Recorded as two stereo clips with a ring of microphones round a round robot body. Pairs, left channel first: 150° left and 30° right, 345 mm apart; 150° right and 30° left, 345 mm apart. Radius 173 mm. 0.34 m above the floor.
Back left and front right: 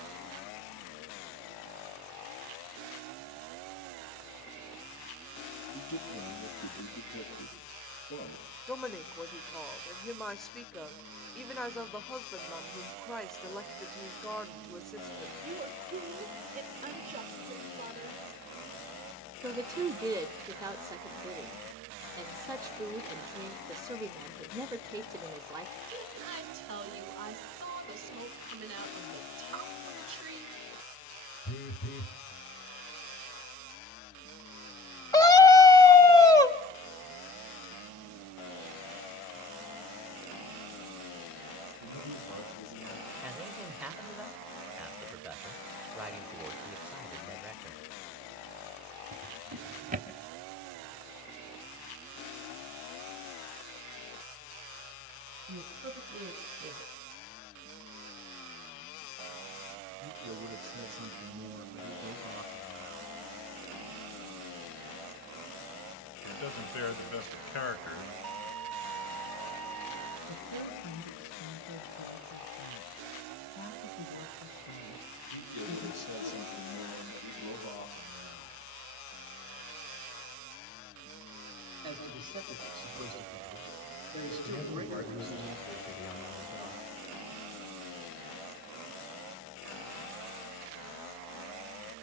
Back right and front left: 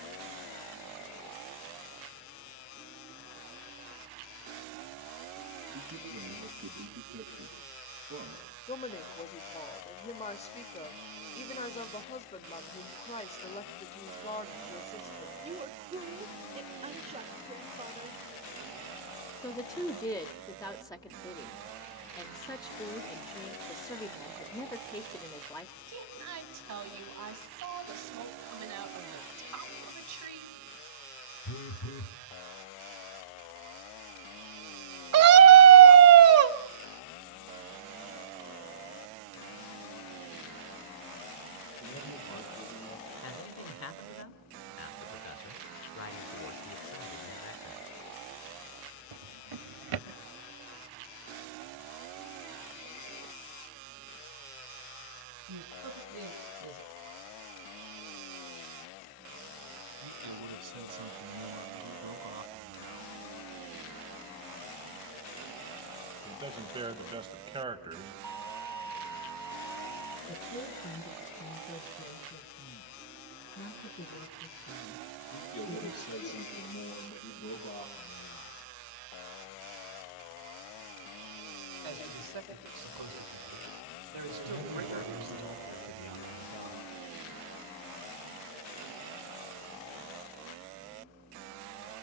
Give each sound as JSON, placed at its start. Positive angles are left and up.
{"t": 5.7, "sound": "a man speaking", "azimuth_deg": 90, "distance_m": 6.0}
{"t": 8.7, "sound": "a woman speaking", "azimuth_deg": -125, "distance_m": 0.9}
{"t": 15.4, "sound": "a woman speaking", "azimuth_deg": -10, "distance_m": 1.1}
{"t": 19.4, "sound": "a woman speaking", "azimuth_deg": -90, "distance_m": 0.8}
{"t": 25.9, "sound": "a woman speaking", "azimuth_deg": 10, "distance_m": 1.8}
{"t": 31.4, "sound": "a phone buzzing", "azimuth_deg": -155, "distance_m": 0.9}
{"t": 35.1, "sound": "a scream", "azimuth_deg": 70, "distance_m": 1.6}
{"t": 41.8, "sound": "a man speaking", "azimuth_deg": 155, "distance_m": 9.0}
{"t": 43.2, "sound": "a man speaking", "azimuth_deg": -115, "distance_m": 1.1}
{"t": 49.1, "sound": "a drawer", "azimuth_deg": 35, "distance_m": 1.0}
{"t": 55.5, "sound": "a woman speaking", "azimuth_deg": 15, "distance_m": 2.0}
{"t": 60.0, "sound": "a man speaking", "azimuth_deg": 30, "distance_m": 3.0}
{"t": 66.2, "sound": "a man speaking", "azimuth_deg": 105, "distance_m": 1.7}
{"t": 68.2, "sound": "a violin", "azimuth_deg": -65, "distance_m": 0.9}
{"t": 70.3, "sound": "a woman speaking", "azimuth_deg": 155, "distance_m": 3.0}
{"t": 75.3, "sound": "a man speaking", "azimuth_deg": 160, "distance_m": 7.0}
{"t": 81.8, "sound": "a man speaking", "azimuth_deg": 45, "distance_m": 4.0}
{"t": 84.4, "sound": "a man speaking", "azimuth_deg": -155, "distance_m": 7.5}